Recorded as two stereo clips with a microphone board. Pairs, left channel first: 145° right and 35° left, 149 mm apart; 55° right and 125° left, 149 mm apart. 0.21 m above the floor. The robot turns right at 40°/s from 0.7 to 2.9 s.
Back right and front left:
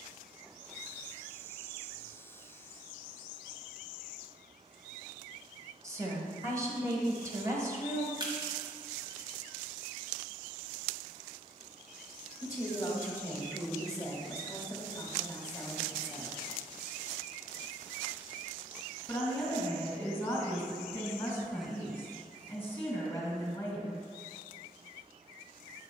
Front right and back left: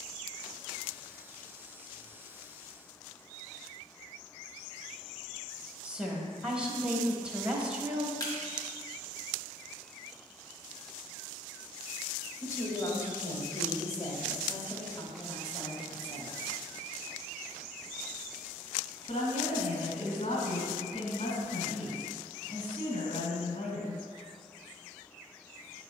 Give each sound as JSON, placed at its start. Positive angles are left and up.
{"t": 5.8, "sound": "a woman speaking", "azimuth_deg": 50, "distance_m": 1.4}
{"t": 8.2, "sound": "crushing", "azimuth_deg": -5, "distance_m": 1.5}
{"t": 12.4, "sound": "a woman speaking", "azimuth_deg": -100, "distance_m": 1.5}
{"t": 19.1, "sound": "a woman speaking", "azimuth_deg": -75, "distance_m": 2.5}